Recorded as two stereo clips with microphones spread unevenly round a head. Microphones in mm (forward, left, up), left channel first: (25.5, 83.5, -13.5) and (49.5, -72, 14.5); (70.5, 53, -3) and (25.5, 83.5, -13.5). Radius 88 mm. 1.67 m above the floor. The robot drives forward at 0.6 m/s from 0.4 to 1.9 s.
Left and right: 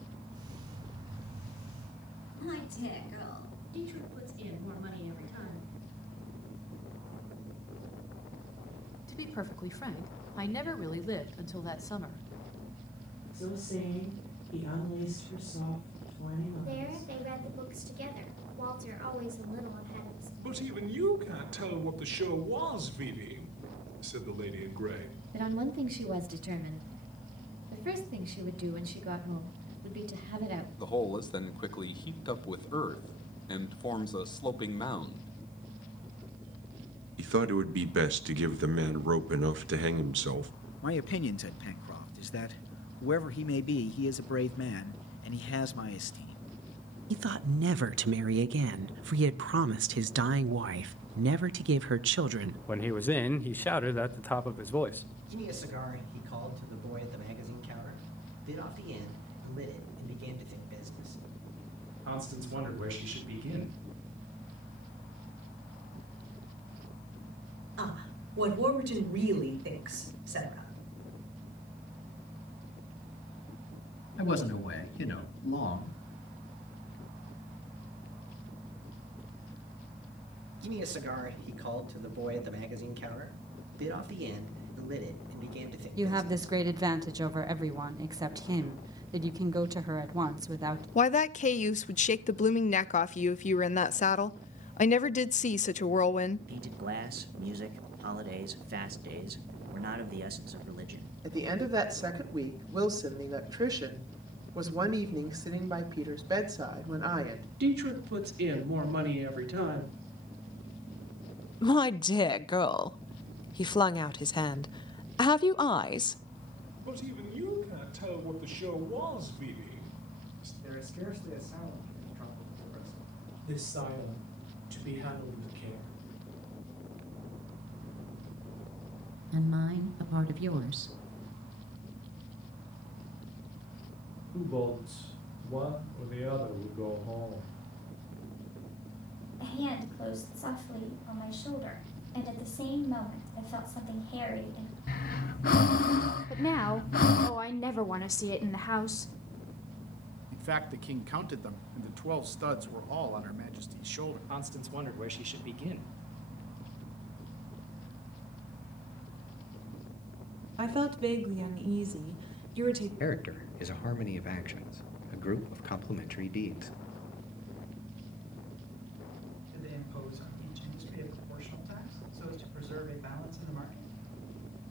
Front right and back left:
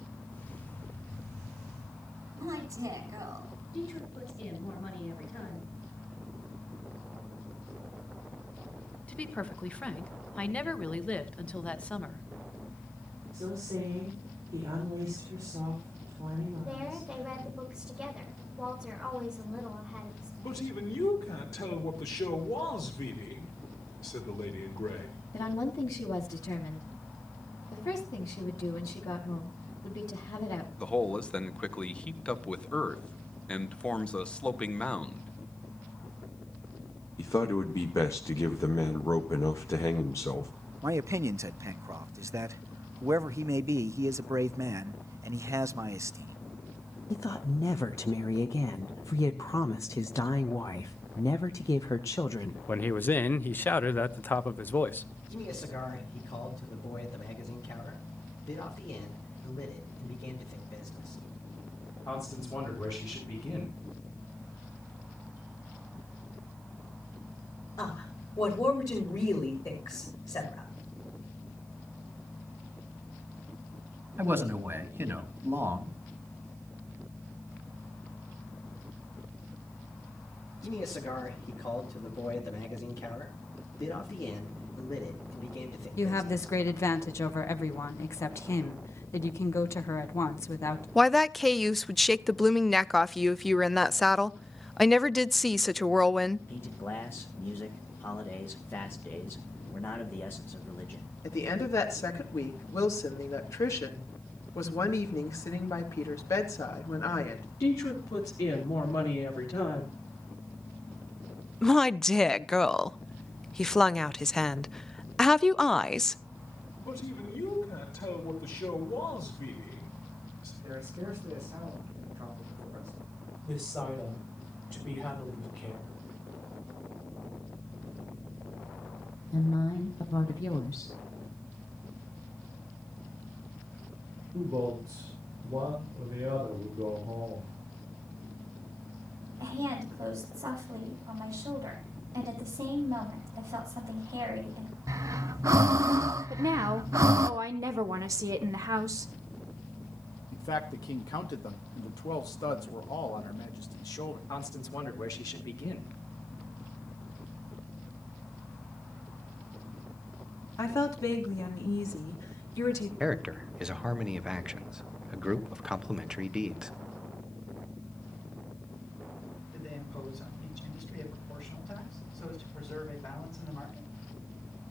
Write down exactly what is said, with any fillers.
My tickle. Detroit puts in more money every time. To be perfectly frank, I never really lived until that summer. So saying, he unlaced her soft twenty months. There, they read the books together. Walter always a little ahead of us. But even you can't tell her what the show was, Vivi, said the lady in gray. But on one thing she was determined. The first thing she would do when she got home would be to have it out. The hole is then quickly heaped up with earth and forms a sloping mound. He thought it would be best to give the man rope enough to hang himself. My opinion, said Pencroft, is that whoever he may be, he is a brave man, and he has my esteem. He thought never to marry again, for he had promised his dying wife never to give her children. When he was in, he shouted at the top of his voice. Give me a cigar, he called to the boy at the magazine counter, bit off the end, lit it, and began to think business. Constance wondered where she should begin. Ah, what Warburton really thinks, et cetera. I wasn't away, you know, long. Give me a cigar, he called to the boy at the magazine counter, bit off the end, lit it, and began to think. You have this great advantage over everyone except him, that you can go to her at once without... Why that cayuse would shake the blooming neck off you if you were in that saddle. I never did see such a whirlwind. Painted glass, music, holidays, fast days were not of the essence of religion. At the end of that second week, Wilson, the electrician, was one evening sitting by Peter's bedside when Ian... Dietrich puts in more money every time. My dear girl, he flung out his hand. Have you eyes? But even you can't tell what the show was, Vivi. There is scarcely a sound in the tropical forest. This silent, to be handled with care. And mine a part of yours. Two boats, one or the other would go home. A hand closed softly on my shoulder, and at the same moment I felt something hairy and... But now, oh, I never want to see it in the house. In fact, the king counted them, and the twelve studs were all on Her Majesty's shoulder. Constance wondered where she should begin. I felt vaguely uneasy, irritated. Character is a harmony of actions, a group of complementary deeds. Did they impose on each industry a proportional tax so as to preserve a balance in the market?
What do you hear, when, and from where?
2.3 s a woman speaking: 135° left, 5.5 m
3.7 s a woman speaking: 85° right, 7 m
9.1 s a woman speaking: 25° left, 1.5 m
13.3 s a woman speaking: 160° left, 4 m
16.6 s a woman speaking: 130° right, 4 m
20.4 s a man speaking: 75° right, 2.5 m
25.3 s a woman speaking: 55° right, 3 m
30.8 s a man speaking: 35° left, 1.4 m
37.2 s a man speaking: 100° right, 1.1 m
40.8 s a man speaking: 110° left, 0.6 m
47.1 s a woman speaking: 95° right, 0.6 m
52.7 s a man speaking: 20° left, 0.8 m
55.3 s a man speaking: 75° right, 4 m
62.0 s a man speaking: 100° right, 5.5 m
67.8 s a woman speaking: 85° right, 6.5 m
74.2 s a man speaking: 100° left, 2.5 m
80.6 s a man speaking: 85° right, 2.5 m
86.0 s a woman speaking: 20° right, 1.2 m
91.0 s a woman speaking: 50° left, 0.6 m
96.5 s a man speaking: 90° right, 1.3 m
101.2 s a woman speaking: 15° right, 2.5 m
107.6 s a woman speaking: 70° right, 3.5 m
111.6 s a woman speaking: 35° left, 0.5 m
116.8 s a man speaking: 50° right, 4 m
120.6 s a man speaking: 160° right, 9 m
123.5 s a woman speaking: 115° right, 7 m
129.3 s a woman speaking: 90° right, 1.0 m
134.3 s a man speaking: 170° right, 3.5 m
139.4 s a woman speaking: 170° left, 5 m
144.9 s breathing: 135° left, 0.6 m
146.3 s a woman speaking: 175° left, 0.8 m
150.3 s a man speaking: 65° right, 1.1 m
154.3 s a man speaking: 40° right, 2 m
160.6 s a woman speaking: 25° right, 3 m
163.0 s a man speaking: 65° left, 1.1 m
169.5 s a man speaking: 95° right, 9.5 m